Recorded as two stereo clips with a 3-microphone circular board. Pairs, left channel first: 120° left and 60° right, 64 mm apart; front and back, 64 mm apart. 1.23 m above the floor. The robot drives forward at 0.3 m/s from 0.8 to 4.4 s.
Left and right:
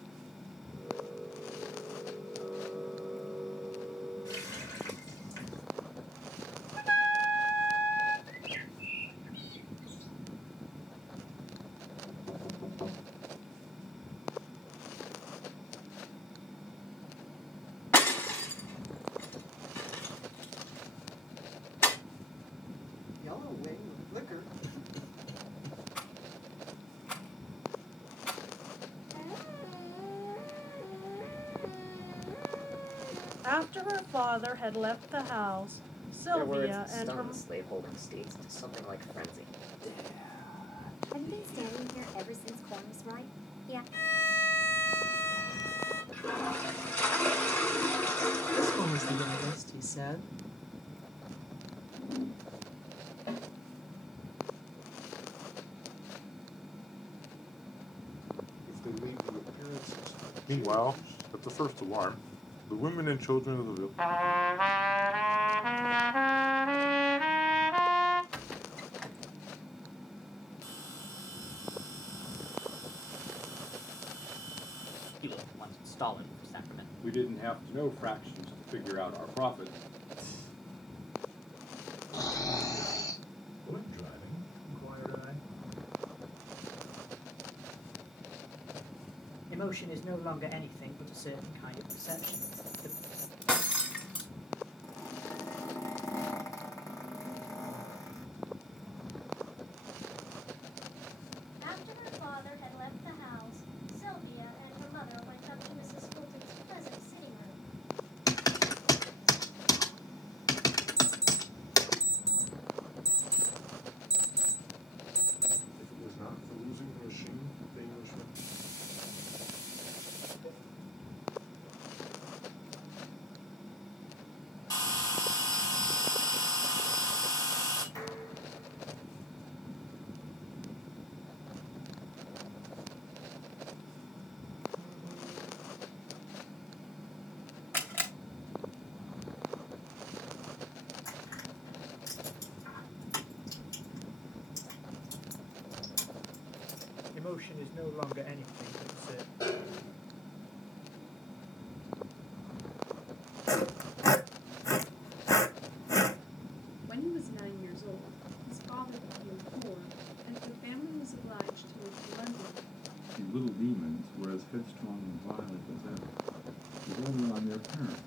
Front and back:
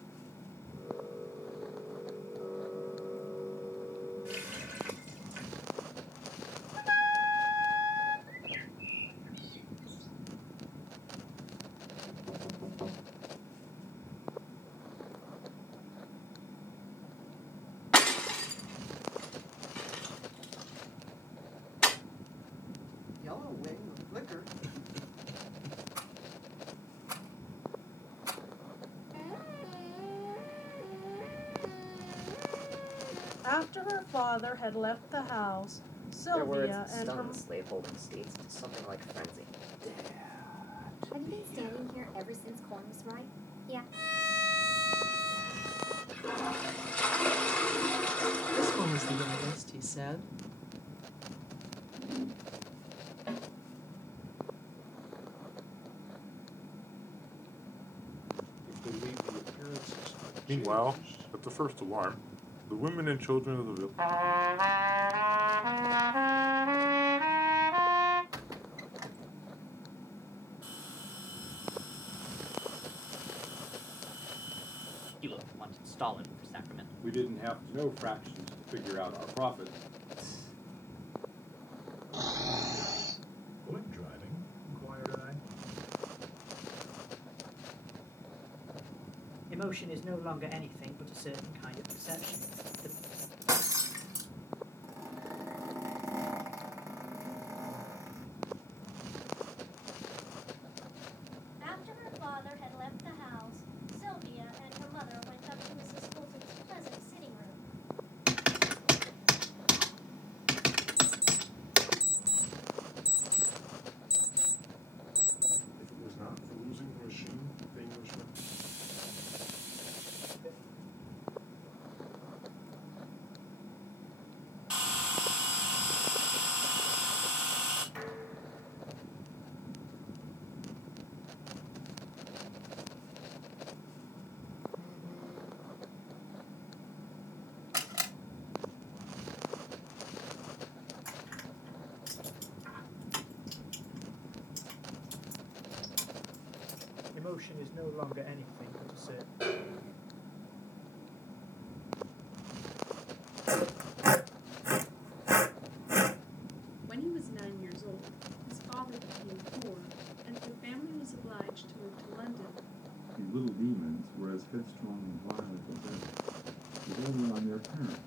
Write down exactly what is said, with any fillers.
Yellow wing with flicker. After her father had left the house, Sylvia words, and her slave holding states to something like frenzy. Dad. Have you been standing here ever since Corners, right? Yeah. This one was the youngest, he said. Meanwhile, at the first alarm, the women and children of the village. Kilo once Stalin for Sacrament. We didn't have to know fractions to figure out our profits. What driving? Inquired I. Emotion is no longer anything but a certain kind of perception. The After her father had left the house, Sylvia and her mother went up to Missus Fulton's pleasant sitting room. If it was not for losing the machine, the Englishman. Emotion is no longer anything but a certain. When he was nine years old, his father became poor, and the family was obliged to move to London. The little demons were as headstrong and violent as ever, but only on their parents.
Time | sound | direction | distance
4.2 | a running tap | 120° left | 2.5 m
6.8 | a trumpet | 160° left | 1.4 m
8.3 | a bird | 165° left | 1.9 m
12.1 | knocking | 110° left | 4 m
17.9 | breaking glass | 80° left | 1.0 m
23.2 | a man speaking | 110° left | 4 m
24.6 | a cough | 130° left | 3 m
25.9 | a rattle | 160° right | 1.1 m
29.1 | a squeak | 120° left | 1.5 m
33.4 | a woman speaking | 10° right | 0.5 m
36.3 | a man speaking | 125° left | 2 m
39.8 | whispering | 130° left | 2 m
41.1 | a woman speaking | 155° left | 1.0 m
43.9 | a violin | 125° left | 4 m
46.1 | a toilet flushing | 70° left | 1.0 m
48.6 | a woman speaking | 100° left | 1.0 m
51.7 | a whoosh | 120° left | 0.8 m
53.3 | a snare drum | 110° left | 2 m
58.7 | a man speaking | 100° left | 3 m
60.5 | a man speaking | 130° left | 0.5 m
64.0 | a trumpet | 155° right | 0.7 m
68.3 | a squeak | 155° right | 0.8 m
70.6 | a bell | 120° left | 2.5 m
75.2 | a man speaking | 105° left | 0.8 m
77.0 | a man speaking | 125° left | 0.7 m
80.2 | breathing | 155° left | 1.1 m
82.1 | snoring | 145° left | 0.7 m
83.7 | a man speaking | 115° left | 5 m
89.5 | a man speaking | 115° left | 1.6 m
91.9 | keys jangling | 95° left | 3 m
93.4 | breaking glass | 170° right | 1.7 m
94.8 | a zipper | 145° left | 1.0 m
101.6 | a woman speaking | 110° left | 5.5 m
108.3 | typing on a keyboard | 110° left | 0.7 m
111.0 | an alarm clock | 105° left | 5.5 m
115.8 | a man speaking | 110° left | 4 m
118.3 | frying | 125° left | 5 m
120.4 | dishes clattering | 80° left | 1.0 m
124.7 | a bell | 105° left | 1.3 m
128.0 | dishes clattering | 100° left | 3.5 m
134.8 | a phone buzzing | 105° left | 3.5 m
137.7 | a camera shutter | 170° left | 1.3 m
141.1 | crushing | 105° left | 5.5 m
147.1 | a man speaking | straight behind | 0.6 m
149.4 | a snare drum | 115° left | 5 m
153.5 | sawing | 140° left | 0.6 m
156.9 | a woman speaking | 90° left | 1.9 m
163.2 | a man speaking | 160° right | 1.2 m